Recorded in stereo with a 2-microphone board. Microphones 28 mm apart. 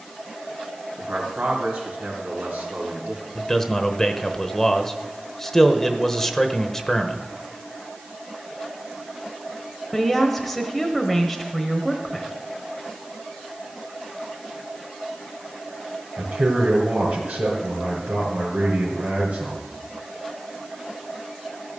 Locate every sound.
1.0 s a man speaking: 70° right (ahead or behind), 3.5 m
3.4 s a man speaking: 15° left (ahead or behind), 0.9 m
9.9 s a woman speaking: 5° left (ahead or behind), 1.1 m
16.2 s a man speaking: 60° right (ahead or behind), 4 m